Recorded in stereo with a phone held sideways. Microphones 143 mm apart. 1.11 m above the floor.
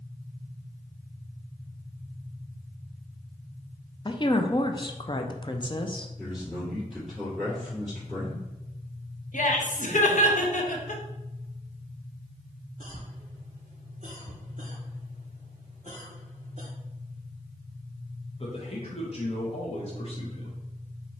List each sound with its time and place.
4.0 s a woman speaking: 35° left (ahead or behind), 0.5 m
6.2 s a man speaking: centre (ahead or behind), 2.5 m
9.3 s laughter: 60° left (ahead or behind), 0.8 m
12.8 s a cough: 55° right (ahead or behind), 0.5 m
18.4 s a man speaking: 45° left (ahead or behind), 0.9 m